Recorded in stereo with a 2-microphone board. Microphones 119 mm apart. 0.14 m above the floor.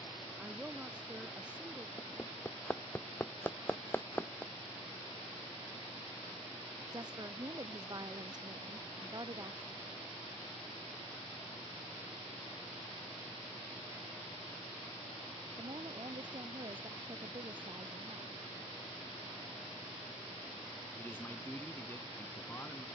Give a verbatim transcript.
I will not stir a single Jesper handed his violin to Milton and darted after him. The moment I understand hers that took a bigger side than mine. It is my duty to get at the bottom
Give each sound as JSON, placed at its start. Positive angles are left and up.
{"t": 0.4, "sound": "a woman speaking", "side_deg": -10}
{"t": 2.0, "sound": "hammering", "side_deg": 15}
{"t": 6.9, "sound": "a woman speaking", "side_deg": -35}
{"t": 15.6, "sound": "a woman speaking", "side_deg": -45}
{"t": 21.0, "sound": "a man speaking", "side_deg": 20}